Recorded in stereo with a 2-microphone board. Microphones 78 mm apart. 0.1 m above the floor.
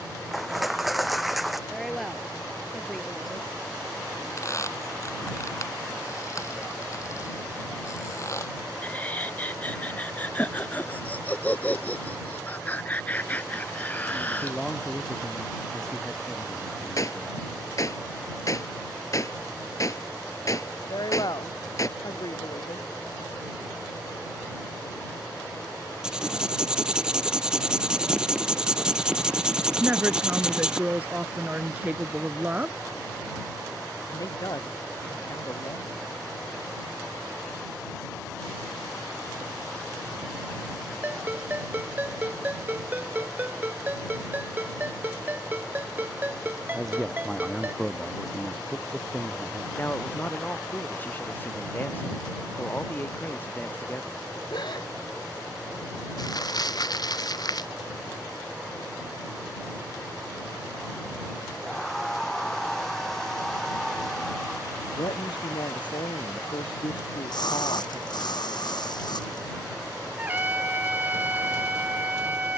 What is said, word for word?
Very well, agreed the wizard. He longed to visit him as he had ever done. Very well, agreed the wizard. Never tell me that girls often are incapable of love. They just kind of love. As yet, my iron crowbar was the most difficult thing he had. Now it was not at all cruel that you should have seen them dancing, for all the eight cranes danced together. What used to be more of a thing when the first disc-cooled car took off?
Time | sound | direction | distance
0.3 | crushing | centre (ahead or behind) | ?
1.7 | a woman speaking | centre (ahead or behind) | ?
4.4 | a squeak | 40° left (ahead or behind) | ?
8.8 | laughter | 20° left (ahead or behind) | ?
14.4 | a man speaking | 10° left (ahead or behind) | ?
17.0 | a gunshot | 45° left (ahead or behind) | ?
20.9 | a woman speaking | 65° left (ahead or behind) | ?
26.0 | writing | 10° right (ahead or behind) | ?
29.8 | a woman speaking | 20° right (ahead or behind) | ?
34.1 | a man speaking | 50° left (ahead or behind) | ?
41.0 | a ringtone | 25° right (ahead or behind) | ?
46.7 | a man speaking | 5° left (ahead or behind) | ?
49.8 | a man speaking | 25° left (ahead or behind) | ?
54.5 | a gasp | 65° left (ahead or behind) | ?
56.2 | crumpling | 60° left (ahead or behind) | ?
61.6 | a scream | 5° left (ahead or behind) | ?
65.0 | a woman speaking | 80° left | ?
67.0 | a splash | 65° left (ahead or behind) | ?
70.2 | a trumpet | 25° right (ahead or behind) | ?